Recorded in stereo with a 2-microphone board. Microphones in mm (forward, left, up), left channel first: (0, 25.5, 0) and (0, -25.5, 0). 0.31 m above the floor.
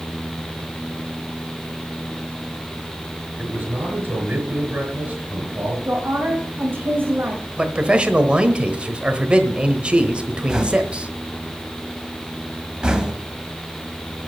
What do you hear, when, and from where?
3.4 s a man speaking: 40° right (ahead or behind), 5.5 m
5.8 s a woman speaking: 45° right (ahead or behind), 1.9 m
7.6 s a man speaking: 20° right (ahead or behind), 1.1 m
10.5 s knocking: 15° right (ahead or behind), 1.1 m